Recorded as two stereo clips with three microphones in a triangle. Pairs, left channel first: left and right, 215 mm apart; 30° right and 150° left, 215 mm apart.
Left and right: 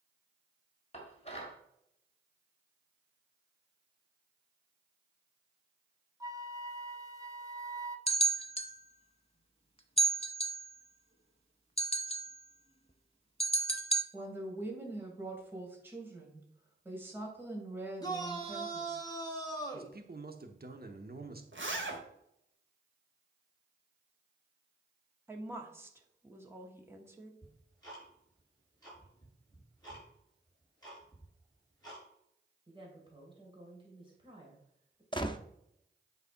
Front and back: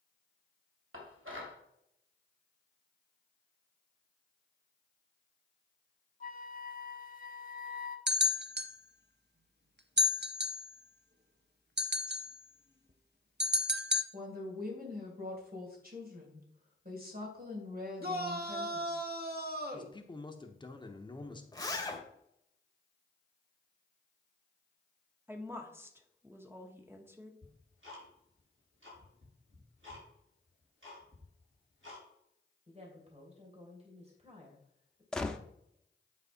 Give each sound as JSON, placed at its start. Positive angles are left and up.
{"t": 0.9, "sound": "dishes clattering", "azimuth_deg": 145, "distance_m": 2.0}
{"t": 6.2, "sound": "a flute", "azimuth_deg": -25, "distance_m": 0.8}
{"t": 8.1, "sound": "a bell", "azimuth_deg": 145, "distance_m": 0.6}
{"t": 14.1, "sound": "a woman speaking", "azimuth_deg": -170, "distance_m": 3.0}
{"t": 18.0, "sound": "a shout", "azimuth_deg": 155, "distance_m": 1.6}
{"t": 19.7, "sound": "a man speaking", "azimuth_deg": -90, "distance_m": 1.0}
{"t": 21.5, "sound": "a zipper", "azimuth_deg": -100, "distance_m": 1.4}
{"t": 25.3, "sound": "a woman speaking", "azimuth_deg": -150, "distance_m": 1.2}
{"t": 27.4, "sound": "ticking", "azimuth_deg": 160, "distance_m": 5.0}
{"t": 32.7, "sound": "a woman speaking", "azimuth_deg": -155, "distance_m": 2.5}
{"t": 35.1, "sound": "a gunshot", "azimuth_deg": 50, "distance_m": 0.7}